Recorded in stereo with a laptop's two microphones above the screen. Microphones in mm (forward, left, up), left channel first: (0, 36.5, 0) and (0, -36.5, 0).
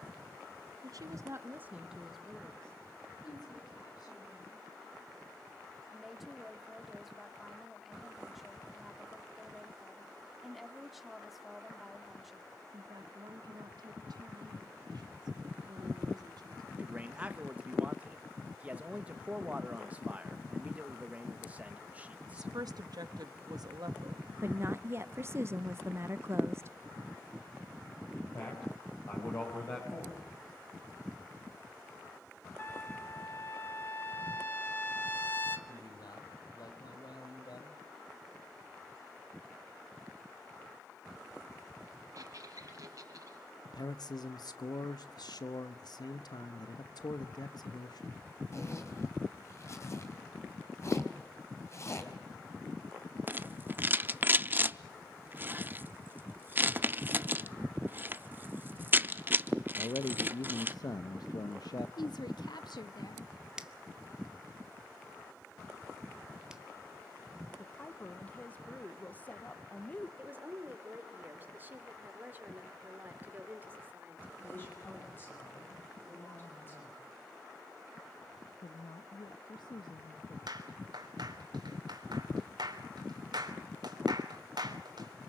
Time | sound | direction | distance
0.8 | a woman speaking | 60° right (ahead or behind) | 1.6 m
3.2 | a woman speaking | 65° left (ahead or behind) | 8.5 m
5.9 | a woman speaking | centre (ahead or behind) | 2 m
12.7 | a woman speaking | 75° right (ahead or behind) | 2.5 m
16.8 | a man speaking | 20° right (ahead or behind) | 1.4 m
22.3 | a woman speaking | 65° right (ahead or behind) | 1.7 m
24.4 | a woman speaking | 35° right (ahead or behind) | 0.9 m
28.1 | a man speaking | 50° left (ahead or behind) | 6.5 m
32.6 | a trumpet | 30° left (ahead or behind) | 1.2 m
35.7 | a man speaking | 70° left (ahead or behind) | 4.5 m
42.1 | a squeak | 50° right (ahead or behind) | 5.5 m
43.6 | a man speaking | 70° left (ahead or behind) | 1.0 m
48.5 | a zipper | 40° left (ahead or behind) | 4 m
53.3 | a rattle | 30° right (ahead or behind) | 0.6 m
59.8 | a man speaking | 65° left (ahead or behind) | 0.7 m
62.0 | a woman speaking | 75° left (ahead or behind) | 1.2 m
63.6 | a finger snap | 10° right (ahead or behind) | 1.6 m
67.6 | a woman speaking | 25° left (ahead or behind) | 0.9 m
70.2 | a woman speaking | 25° right (ahead or behind) | 3 m
74.4 | a woman speaking | 30° left (ahead or behind) | 9 m
78.6 | a woman speaking | 80° left | 0.9 m
80.5 | a clap | 75° right (ahead or behind) | 3.5 m